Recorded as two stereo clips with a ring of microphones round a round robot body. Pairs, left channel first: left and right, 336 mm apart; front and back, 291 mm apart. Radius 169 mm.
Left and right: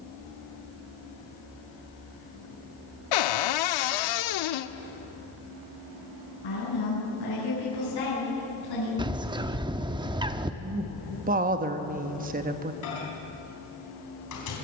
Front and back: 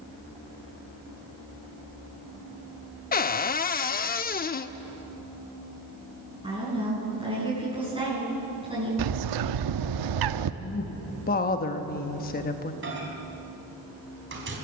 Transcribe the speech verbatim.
I don't know, but I hear people say plenty of whiskey. Bother me, said Edward.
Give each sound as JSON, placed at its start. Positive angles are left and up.
{"t": 3.1, "sound": "a cupboard door", "azimuth_deg": 65, "distance_m": 0.6}
{"t": 6.4, "sound": "a woman speaking", "azimuth_deg": 105, "distance_m": 8.0}
{"t": 9.0, "sound": "a bird", "azimuth_deg": -170, "distance_m": 0.6}
{"t": 10.6, "sound": "a woman speaking", "azimuth_deg": -40, "distance_m": 1.0}
{"t": 12.8, "sound": "a microwave", "azimuth_deg": 130, "distance_m": 4.0}